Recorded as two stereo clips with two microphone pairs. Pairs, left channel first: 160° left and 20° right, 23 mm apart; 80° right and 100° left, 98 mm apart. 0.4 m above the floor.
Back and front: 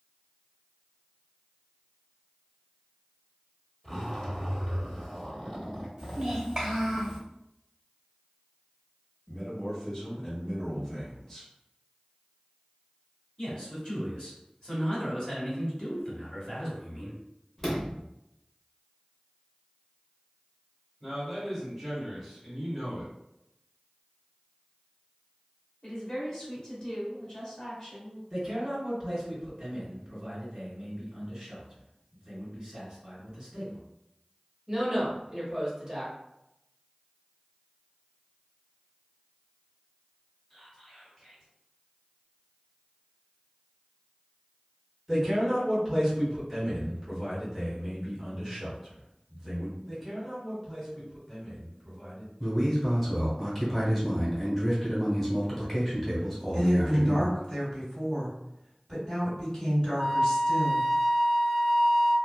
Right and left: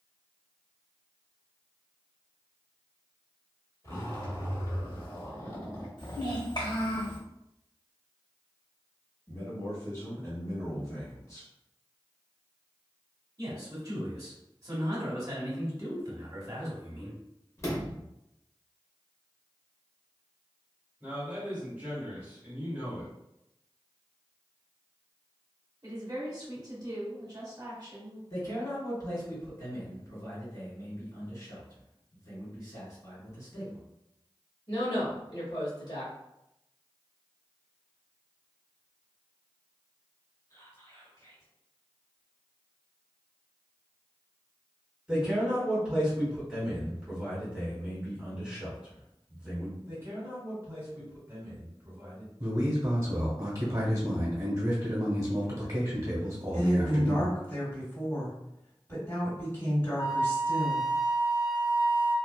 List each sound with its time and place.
3.8 s a zipper: 120° right, 1.8 m
6.0 s a child speaking: 70° right, 1.2 m
9.3 s a man speaking: 125° right, 1.2 m
13.4 s a man speaking: 125° left, 1.0 m
17.6 s a sliding door: 130° right, 0.9 m
21.0 s a man speaking: 110° left, 1.5 m
25.8 s a woman speaking: 115° left, 1.0 m
28.3 s a man speaking: 60° right, 1.9 m
34.7 s a woman speaking: 80° right, 1.1 m
40.5 s whispering: 125° right, 1.9 m
45.1 s a man speaking: 45° left, 1.2 m
49.9 s a man speaking: 80° left, 1.4 m
52.4 s a man speaking: 75° left, 0.9 m
56.5 s a woman speaking: 130° right, 1.9 m
60.0 s a flute: 105° right, 1.1 m